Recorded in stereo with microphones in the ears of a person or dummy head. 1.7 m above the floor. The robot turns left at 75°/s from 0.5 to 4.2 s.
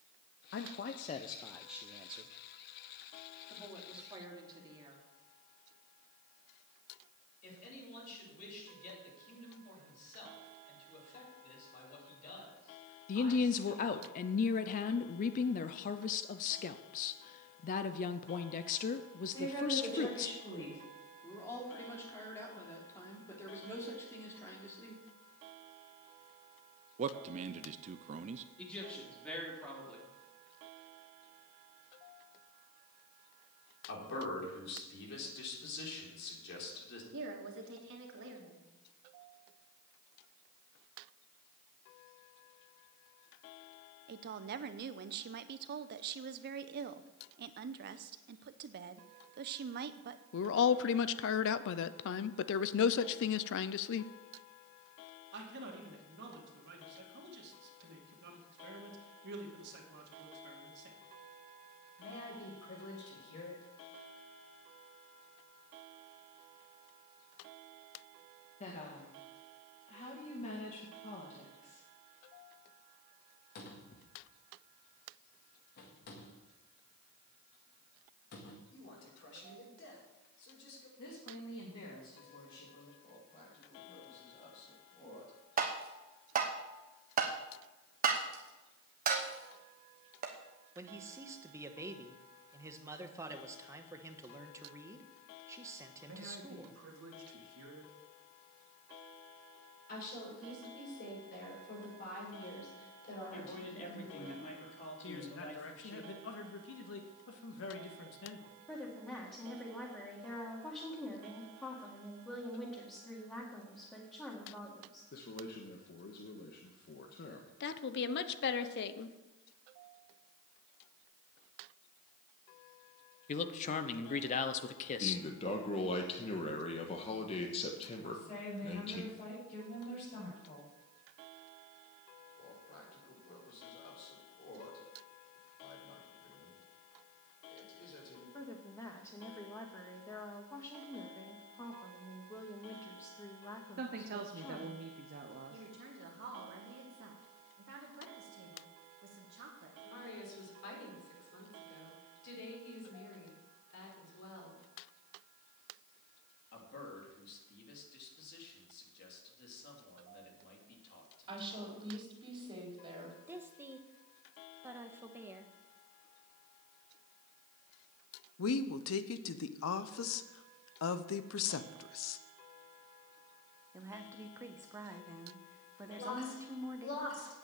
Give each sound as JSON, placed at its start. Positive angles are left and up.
{"t": 0.5, "sound": "a man speaking", "azimuth_deg": 85, "distance_m": 0.6}
{"t": 3.5, "sound": "a woman speaking", "azimuth_deg": 30, "distance_m": 3.0}
{"t": 7.4, "sound": "a man speaking", "side_deg": 50, "distance_m": 7.5}
{"t": 13.1, "sound": "a woman speaking", "side_deg": 45, "distance_m": 0.6}
{"t": 19.3, "sound": "a woman speaking", "side_deg": 20, "distance_m": 5.5}
{"t": 21.2, "sound": "a man speaking", "side_deg": 15, "distance_m": 3.5}
{"t": 27.0, "sound": "a man speaking", "side_deg": -40, "distance_m": 0.6}
{"t": 28.6, "sound": "a man speaking", "side_deg": 5, "distance_m": 3.0}
{"t": 33.9, "sound": "a man speaking", "side_deg": 65, "distance_m": 4.0}
{"t": 37.1, "sound": "a woman speaking", "side_deg": -70, "distance_m": 2.5}
{"t": 44.1, "sound": "a woman speaking", "side_deg": -55, "distance_m": 0.7}
{"t": 50.3, "sound": "a man speaking", "side_deg": 70, "distance_m": 0.6}
{"t": 55.3, "sound": "a man speaking", "side_deg": -60, "distance_m": 2.5}
{"t": 62.0, "sound": "a man speaking", "side_deg": 75, "distance_m": 4.5}
{"t": 68.6, "sound": "a woman speaking", "side_deg": 35, "distance_m": 2.0}
{"t": 73.5, "sound": "a cupboard door", "side_deg": 50, "distance_m": 1.8}
{"t": 78.7, "sound": "a man speaking", "side_deg": 65, "distance_m": 5.5}
{"t": 81.0, "sound": "a woman speaking", "side_deg": 55, "distance_m": 3.0}
{"t": 83.0, "sound": "a man speaking", "side_deg": 40, "distance_m": 7.5}
{"t": 85.6, "sound": "tapping", "side_deg": -45, "distance_m": 1.1}
{"t": 90.8, "sound": "a man speaking", "side_deg": -15, "distance_m": 1.3}
{"t": 96.0, "sound": "a man speaking", "side_deg": -75, "distance_m": 2.5}
{"t": 99.9, "sound": "a woman speaking", "side_deg": 50, "distance_m": 7.0}
{"t": 103.3, "sound": "a man speaking", "side_deg": 40, "distance_m": 4.5}
{"t": 105.0, "sound": "a man speaking", "side_deg": 70, "distance_m": 1.6}
{"t": 108.7, "sound": "a woman speaking", "side_deg": 10, "distance_m": 1.9}
{"t": 115.1, "sound": "a man speaking", "side_deg": 55, "distance_m": 1.3}
{"t": 117.6, "sound": "a woman speaking", "side_deg": 60, "distance_m": 0.9}
{"t": 123.3, "sound": "a man speaking", "side_deg": 40, "distance_m": 1.0}
{"t": 125.0, "sound": "a man speaking", "side_deg": 35, "distance_m": 1.2}
{"t": 128.0, "sound": "a woman speaking", "side_deg": 40, "distance_m": 7.5}
{"t": 132.4, "sound": "a man speaking", "side_deg": 50, "distance_m": 5.0}
{"t": 138.3, "sound": "a woman speaking", "side_deg": 15, "distance_m": 1.8}
{"t": 143.8, "sound": "a woman speaking", "side_deg": -55, "distance_m": 1.0}
{"t": 145.5, "sound": "a woman speaking", "side_deg": -65, "distance_m": 1.7}
{"t": 149.8, "sound": "a woman speaking", "side_deg": 70, "distance_m": 4.5}
{"t": 156.5, "sound": "a man speaking", "side_deg": 55, "distance_m": 3.5}
{"t": 161.3, "sound": "a woman speaking", "side_deg": -25, "distance_m": 4.5}
{"t": 163.3, "sound": "a woman speaking", "side_deg": -10, "distance_m": 1.3}
{"t": 168.4, "sound": "a woman speaking", "side_deg": 80, "distance_m": 0.8}
{"t": 173.7, "sound": "a woman speaking", "side_deg": -15, "distance_m": 1.0}
{"t": 176.0, "sound": "a woman speaking", "side_deg": 80, "distance_m": 5.0}